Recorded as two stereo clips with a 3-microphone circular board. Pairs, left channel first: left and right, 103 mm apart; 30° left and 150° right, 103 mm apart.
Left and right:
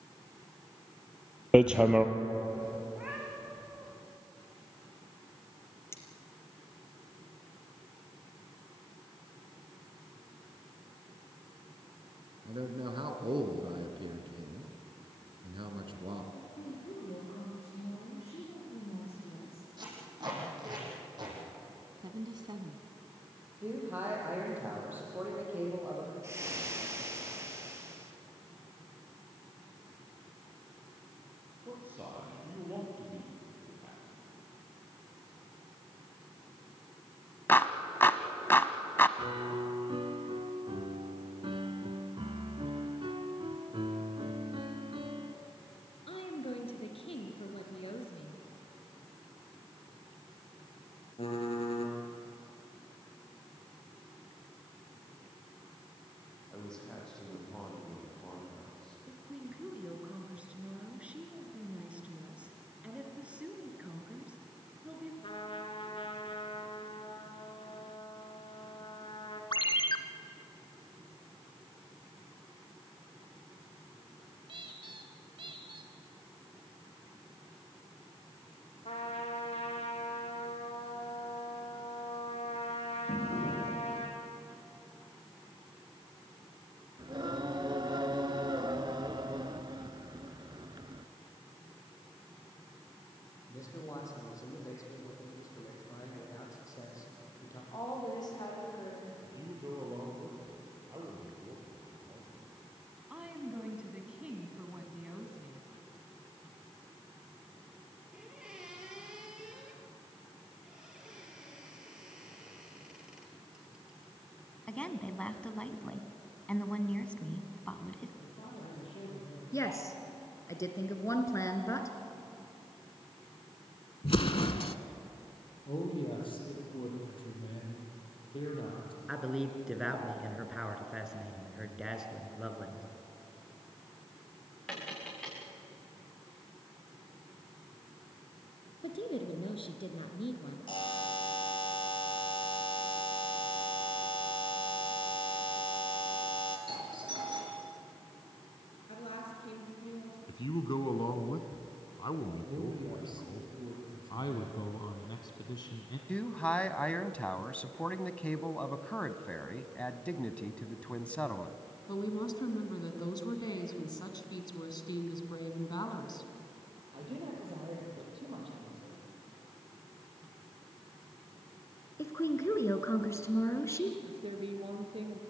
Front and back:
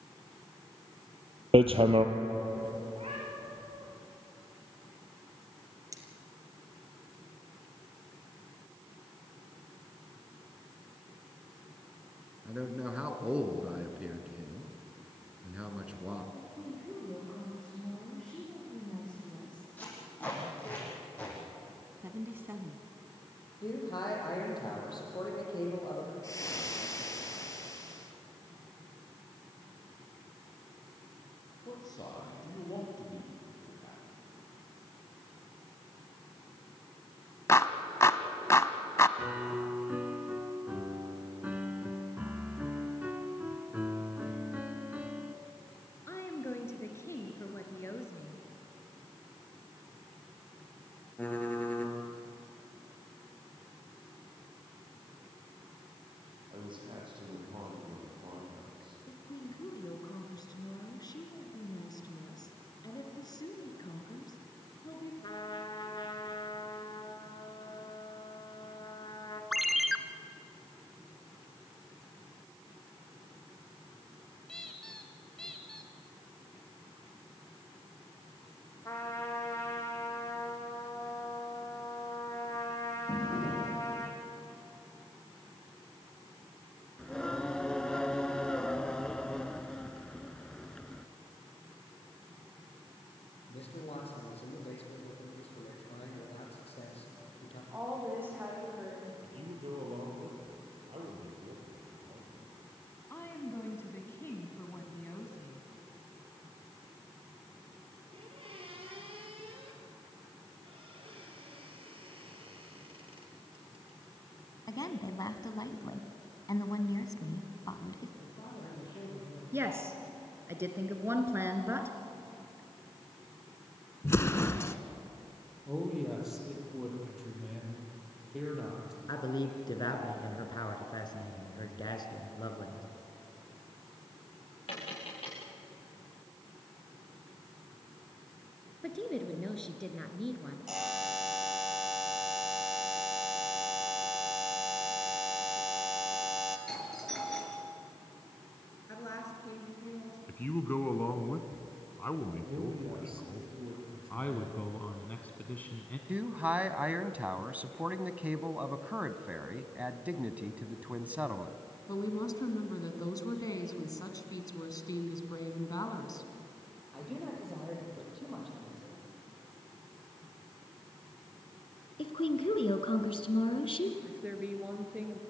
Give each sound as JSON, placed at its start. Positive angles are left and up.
{"t": 1.5, "sound": "hammering", "azimuth_deg": -170, "distance_m": 1.5}
{"t": 2.9, "sound": "a cat meowing", "azimuth_deg": -165, "distance_m": 5.5}
{"t": 5.9, "sound": "cutlery clinking", "azimuth_deg": 155, "distance_m": 3.0}
{"t": 12.4, "sound": "a man speaking", "azimuth_deg": -75, "distance_m": 2.5}
{"t": 16.3, "sound": "a woman speaking", "azimuth_deg": 115, "distance_m": 5.5}
{"t": 19.8, "sound": "tape being pulled", "azimuth_deg": -45, "distance_m": 8.0}
{"t": 22.0, "sound": "a woman speaking", "azimuth_deg": -90, "distance_m": 1.5}
{"t": 23.6, "sound": "a man speaking", "azimuth_deg": -15, "distance_m": 6.5}
{"t": 26.2, "sound": "frying", "azimuth_deg": -25, "distance_m": 2.5}
{"t": 31.6, "sound": "a man speaking", "azimuth_deg": -20, "distance_m": 5.0}
{"t": 37.5, "sound": "a clap", "azimuth_deg": 45, "distance_m": 0.9}
{"t": 39.2, "sound": "a piano", "azimuth_deg": -75, "distance_m": 1.2}
{"t": 46.1, "sound": "a woman speaking", "azimuth_deg": 90, "distance_m": 3.0}
{"t": 51.2, "sound": "typing on a keyboard", "azimuth_deg": 105, "distance_m": 2.5}
{"t": 56.5, "sound": "a man speaking", "azimuth_deg": 175, "distance_m": 8.0}
{"t": 59.1, "sound": "a woman speaking", "azimuth_deg": -15, "distance_m": 3.0}
{"t": 65.2, "sound": "a trumpet", "azimuth_deg": 65, "distance_m": 1.7}
{"t": 69.5, "sound": "a ringtone", "azimuth_deg": 120, "distance_m": 1.3}
{"t": 74.5, "sound": "a squeak", "azimuth_deg": -55, "distance_m": 1.8}
{"t": 78.8, "sound": "a trumpet", "azimuth_deg": 90, "distance_m": 3.5}
{"t": 83.1, "sound": "a drawer", "azimuth_deg": 75, "distance_m": 7.0}
{"t": 87.0, "sound": "singing", "azimuth_deg": -50, "distance_m": 0.9}
{"t": 93.5, "sound": "a man speaking", "azimuth_deg": 35, "distance_m": 6.5}
{"t": 97.7, "sound": "a woman speaking", "azimuth_deg": 140, "distance_m": 9.0}
{"t": 99.2, "sound": "a man speaking", "azimuth_deg": -145, "distance_m": 5.5}
{"t": 103.1, "sound": "a woman speaking", "azimuth_deg": -20, "distance_m": 1.8}
{"t": 108.1, "sound": "a squeak", "azimuth_deg": -170, "distance_m": 3.5}
{"t": 114.7, "sound": "a woman speaking", "azimuth_deg": 20, "distance_m": 1.4}
{"t": 118.2, "sound": "a man speaking", "azimuth_deg": 75, "distance_m": 5.5}
{"t": 119.5, "sound": "a woman speaking", "azimuth_deg": 150, "distance_m": 2.5}
{"t": 124.0, "sound": "an explosion", "azimuth_deg": 90, "distance_m": 0.9}
{"t": 125.7, "sound": "a man speaking", "azimuth_deg": 125, "distance_m": 5.5}
{"t": 129.1, "sound": "a man speaking", "azimuth_deg": -5, "distance_m": 3.0}
{"t": 134.7, "sound": "tapping", "azimuth_deg": 5, "distance_m": 8.5}
{"t": 138.8, "sound": "a woman speaking", "azimuth_deg": 115, "distance_m": 2.5}
{"t": 140.7, "sound": "a buzzer", "azimuth_deg": 125, "distance_m": 2.0}
{"t": 146.7, "sound": "a doorbell", "azimuth_deg": -55, "distance_m": 5.0}
{"t": 148.9, "sound": "a woman speaking", "azimuth_deg": 85, "distance_m": 3.5}
{"t": 150.3, "sound": "a man speaking", "azimuth_deg": 95, "distance_m": 1.5}
{"t": 152.4, "sound": "a man speaking", "azimuth_deg": -125, "distance_m": 4.5}
{"t": 154.1, "sound": "a man speaking", "azimuth_deg": 95, "distance_m": 1.3}
{"t": 156.1, "sound": "a man speaking", "azimuth_deg": 155, "distance_m": 1.0}
{"t": 161.9, "sound": "a woman speaking", "azimuth_deg": 65, "distance_m": 2.0}
{"t": 166.9, "sound": "a man speaking", "azimuth_deg": -60, "distance_m": 6.5}
{"t": 172.0, "sound": "a woman speaking", "azimuth_deg": 30, "distance_m": 2.0}
{"t": 174.0, "sound": "a woman speaking", "azimuth_deg": -75, "distance_m": 2.5}